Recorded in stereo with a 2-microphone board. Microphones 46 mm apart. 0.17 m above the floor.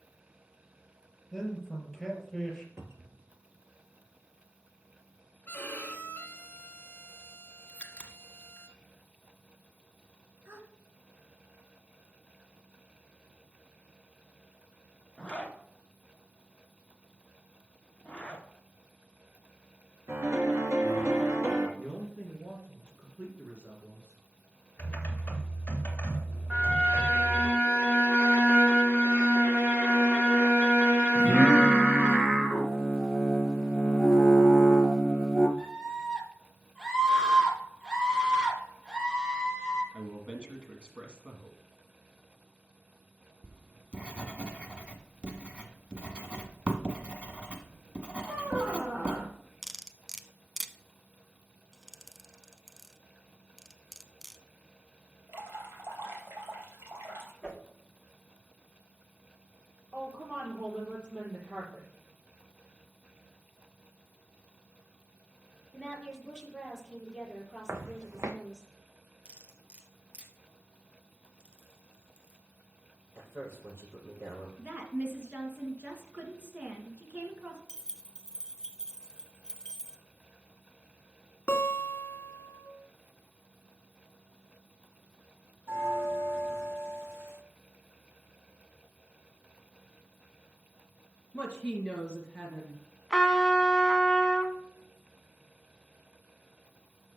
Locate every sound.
1.3 s a man speaking: centre (ahead or behind), 3.5 m
2.8 s a cupboard door: 75° right (ahead or behind), 1.0 m
5.5 s a violin: 40° left (ahead or behind), 1.1 m
7.7 s a crack: 25° left (ahead or behind), 1.2 m
10.4 s a gasp: 50° right (ahead or behind), 1.2 m
15.2 s a zipper: 20° left (ahead or behind), 2 m
20.1 s a piano: 60° right (ahead or behind), 1.9 m
21.8 s a man speaking: 30° right (ahead or behind), 2.5 m
24.8 s typing on a keyboard: 35° left (ahead or behind), 2 m
26.5 s a violin: 30° right (ahead or behind), 2.5 m
31.1 s singing: 5° right (ahead or behind), 1.8 m
35.6 s a scream: 5° right (ahead or behind), 4 m
39.9 s a man speaking: 25° right (ahead or behind), 1.3 m
43.4 s writing: 30° right (ahead or behind), 1.5 m
48.2 s a squeak: 45° right (ahead or behind), 3 m
49.6 s cutlery clinking: 5° right (ahead or behind), 0.7 m
55.3 s dripping: 65° right (ahead or behind), 3.5 m
57.4 s a whoosh: 15° right (ahead or behind), 5 m
59.9 s a woman speaking: 30° right (ahead or behind), 5.5 m
65.7 s a woman speaking: 5° right (ahead or behind), 4 m
67.7 s footsteps: 60° right (ahead or behind), 0.9 m
69.2 s cutlery clinking: 30° right (ahead or behind), 2 m
73.2 s a man speaking: 50° right (ahead or behind), 6.5 m
74.6 s a woman speaking: 40° right (ahead or behind), 2.0 m
77.7 s keys jangling: 15° left (ahead or behind), 0.9 m
81.5 s a guitar: 40° left (ahead or behind), 1.6 m
85.7 s a bell: 60° right (ahead or behind), 6.5 m
91.3 s a woman speaking: 15° right (ahead or behind), 3 m
93.1 s a trumpet: 10° left (ahead or behind), 1.2 m